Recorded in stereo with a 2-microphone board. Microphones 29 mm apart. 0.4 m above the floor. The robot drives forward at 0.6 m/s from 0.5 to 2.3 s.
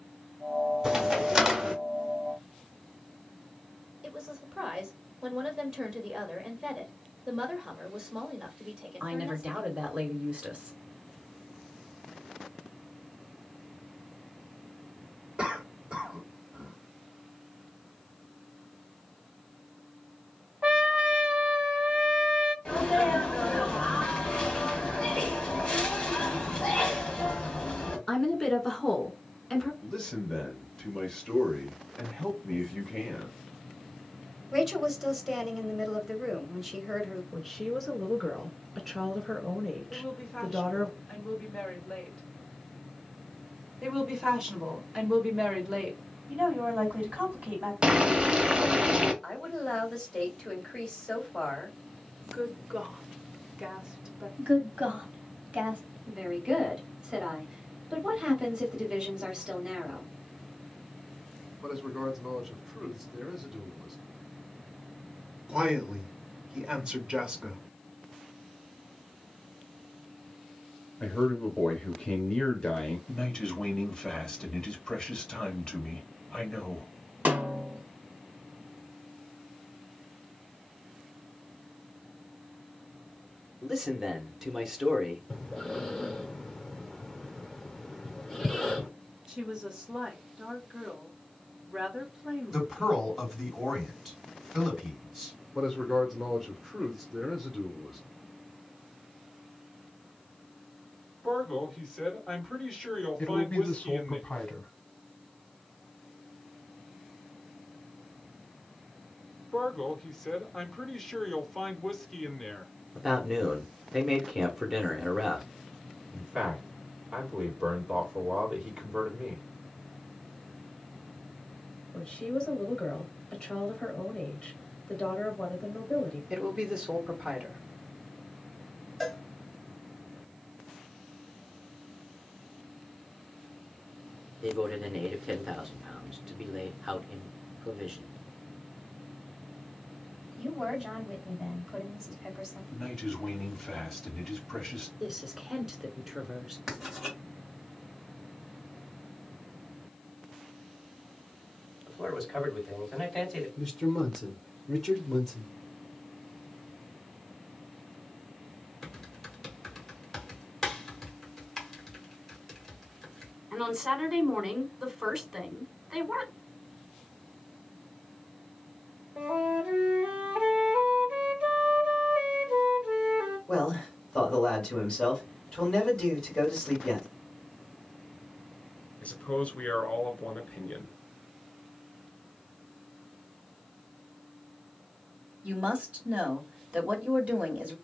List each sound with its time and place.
0.8 s a crack: 20° right (ahead or behind), 2.0 m; by 1.8 s 25° right (ahead or behind), 1.7 m
4.0 s a woman speaking: 30° right (ahead or behind), 1.4 m
9.0 s a woman speaking: 50° right (ahead or behind), 1.5 m
15.4 s a cough: 35° right (ahead or behind), 1.7 m
20.6 s a trumpet: 40° right (ahead or behind), 0.8 m
22.6 s a sneeze: 30° left (ahead or behind), 1.8 m
28.1 s a woman speaking: 20° left (ahead or behind), 1.1 m
29.8 s a man speaking: 15° left (ahead or behind), 1.7 m
34.5 s a woman speaking: 10° right (ahead or behind), 0.9 m
37.3 s a woman speaking: 5° left (ahead or behind), 1.2 m
39.9 s a woman speaking: 10° left (ahead or behind), 2.5 m
43.8 s a woman speaking: 20° right (ahead or behind), 1.3 m
46.3 s a woman speaking: 55° right (ahead or behind), 2 m
47.8 s boiling: 30° right (ahead or behind), 0.7 m
49.2 s a woman speaking: 15° left (ahead or behind), 2.5 m
52.2 s a woman speaking: 25° right (ahead or behind), 1.1 m
54.4 s a woman speaking: 55° right (ahead or behind), 1.8 m
56.1 s a woman speaking: 20° right (ahead or behind), 1.2 m
61.6 s a man speaking: 15° right (ahead or behind), 1.3 m
65.5 s a man speaking: 35° right (ahead or behind), 1.1 m
71.0 s a man speaking: 25° left (ahead or behind), 0.9 m
73.1 s a man speaking: 20° left (ahead or behind), 1.6 m
77.2 s a snare drum: 75° right (ahead or behind), 1.3 m
83.6 s a man speaking: 15° right (ahead or behind), 0.9 m
85.3 s breathing: 10° left (ahead or behind), 1.0 m
89.3 s a woman speaking: 15° right (ahead or behind), 1.5 m
92.5 s a man speaking: 5° right (ahead or behind), 2.5 m
95.5 s a man speaking: centre (ahead or behind), 0.8 m
101.2 s a man speaking: 5° left (ahead or behind), 2 m
103.2 s a man speaking: 35° left (ahead or behind), 0.9 m
109.5 s a man speaking: 5° left (ahead or behind), 0.9 m
113.0 s a man speaking: 10° right (ahead or behind), 0.9 m
116.1 s a man speaking: 35° right (ahead or behind), 1.9 m
121.9 s a woman speaking: 20° left (ahead or behind), 1.3 m
126.3 s a man speaking: 30° right (ahead or behind), 1.1 m
129.0 s a cowbell: 5° left (ahead or behind), 0.6 m
134.4 s a man speaking: 15° right (ahead or behind), 0.8 m
140.4 s a woman speaking: 10° right (ahead or behind), 2 m
142.7 s a man speaking: centre (ahead or behind), 1.8 m
145.0 s a woman speaking: 15° right (ahead or behind), 1.5 m
146.7 s writing: 10° right (ahead or behind), 1.7 m
151.9 s a man speaking: centre (ahead or behind), 2.5 m
153.6 s a man speaking: centre (ahead or behind), 1.6 m
158.8 s typing on a keyboard: 10° left (ahead or behind), 1.4 m
163.5 s a woman speaking: 20° right (ahead or behind), 1.3 m
169.2 s a flute: 50° right (ahead or behind), 0.9 m
173.5 s a man speaking: 20° left (ahead or behind), 2 m
179.0 s a man speaking: 50° left (ahead or behind), 1.2 m
185.4 s a woman speaking: 45° right (ahead or behind), 1.5 m